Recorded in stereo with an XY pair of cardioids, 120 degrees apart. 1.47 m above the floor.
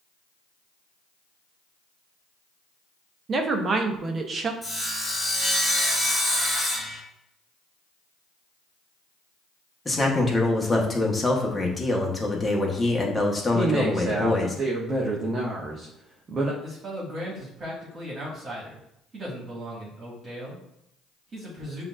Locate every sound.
3.3 s a woman speaking: 40° right, 0.6 m
4.6 s sawing: 5° right, 2.5 m
9.8 s a man speaking: 15° left, 1.0 m
13.6 s a woman speaking: 35° right, 0.7 m
16.6 s a man speaking: 40° right, 1.5 m